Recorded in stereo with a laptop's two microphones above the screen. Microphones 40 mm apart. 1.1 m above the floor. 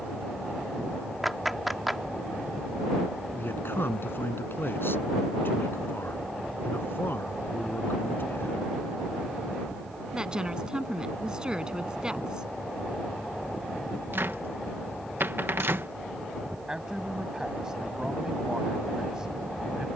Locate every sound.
1.2 s a clap: 5° right (ahead or behind)
3.3 s a man speaking: 65° left (ahead or behind)
10.1 s a woman speaking: 20° right (ahead or behind)
14.1 s a cupboard door: 60° right (ahead or behind)
16.7 s a man speaking: 15° right (ahead or behind)